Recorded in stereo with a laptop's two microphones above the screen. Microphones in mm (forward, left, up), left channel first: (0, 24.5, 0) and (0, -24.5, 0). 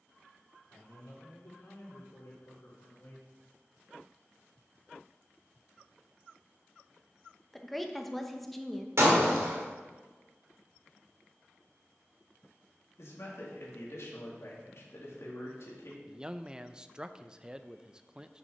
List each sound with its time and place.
0.7 s a man speaking: 75° left (ahead or behind), 3.5 m; by 3.3 s 70° left (ahead or behind), 4.5 m
7.5 s a woman speaking: 5° left (ahead or behind), 1.0 m
9.0 s breaking glass: 70° right (ahead or behind), 2 m
13.0 s a man speaking: 70° left (ahead or behind), 2.5 m
16.1 s a man speaking: 15° right (ahead or behind), 0.5 m